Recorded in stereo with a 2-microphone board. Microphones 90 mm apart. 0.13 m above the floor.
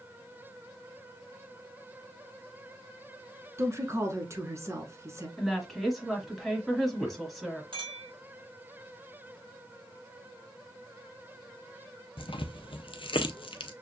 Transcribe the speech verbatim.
Don't recall her to herself, he said. In that case, he'll have to pay for his whistle, sir.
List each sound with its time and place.
3.6 s a woman speaking: 30° right (ahead or behind), 1.2 m
5.4 s a woman speaking: centre (ahead or behind), 1.8 m
7.7 s a clink: 70° right (ahead or behind), 2.5 m
12.2 s tearing paper: 70° left (ahead or behind), 0.6 m